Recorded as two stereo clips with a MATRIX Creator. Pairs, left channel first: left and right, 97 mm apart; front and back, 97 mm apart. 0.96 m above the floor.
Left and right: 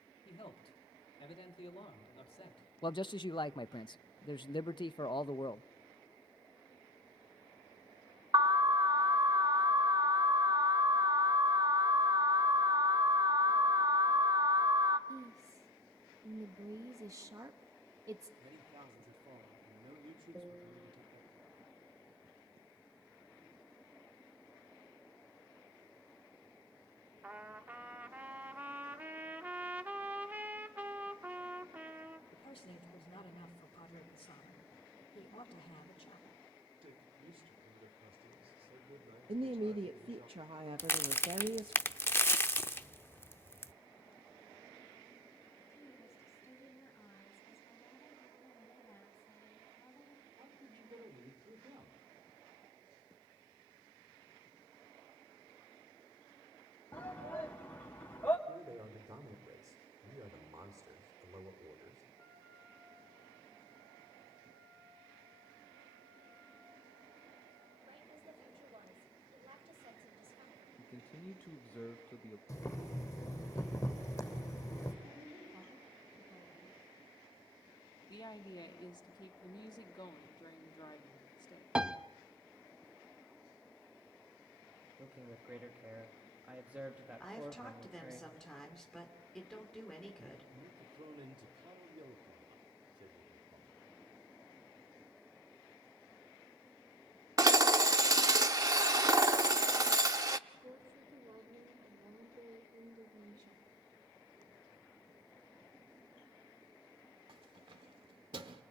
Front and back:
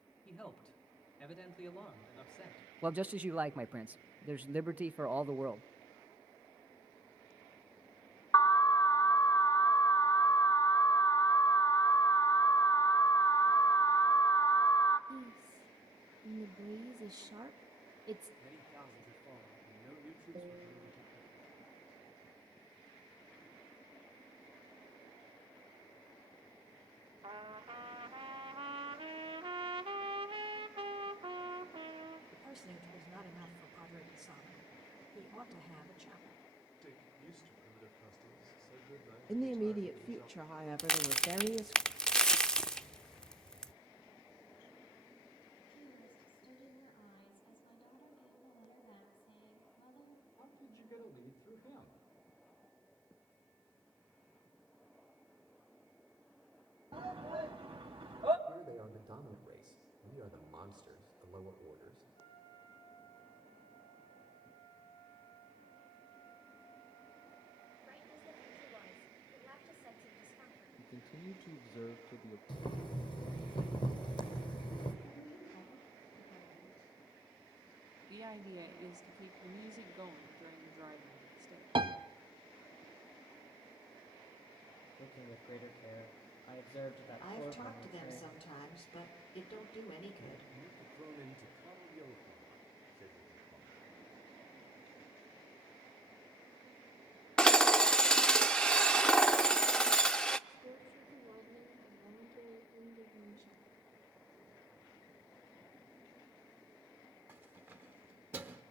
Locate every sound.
0.2 s a man speaking: 80° left, 2 m
2.8 s a man speaking: 105° left, 0.6 m
8.3 s an alarm: 45° right, 0.9 m
15.1 s a woman speaking: 140° right, 1.5 m
18.4 s a man speaking: 105° right, 2.5 m
20.4 s a piano: 175° right, 1.0 m
27.2 s a trumpet: 160° right, 1.2 m
32.3 s a man speaking: 100° left, 3.5 m
36.8 s a man speaking: 85° right, 3.5 m
39.3 s a woman speaking: 90° right, 0.9 m
40.8 s a crack: 70° left, 0.6 m
45.7 s a woman speaking: 25° left, 7 m
50.4 s a man speaking: 55° right, 4 m
56.9 s a shout: 150° left, 2.0 m
58.5 s a man speaking: 130° right, 3.5 m
62.1 s a trumpet: 20° right, 8.5 m
67.9 s a woman speaking: 105° right, 4.5 m
70.8 s a man speaking: 25° left, 1.3 m
72.5 s boiling: 30° left, 6 m
75.0 s a woman speaking: 20° right, 6.5 m
78.1 s a woman speaking: 130° left, 1.6 m
81.8 s a piano: 170° right, 1.0 m
85.0 s a man speaking: 15° right, 1.7 m
87.2 s a woman speaking: 5° left, 2.5 m
90.5 s a man speaking: 120° right, 2 m
97.4 s hammering: 75° right, 0.6 m
100.5 s a woman speaking: 130° right, 3 m
107.3 s keys jangling: 115° right, 1.6 m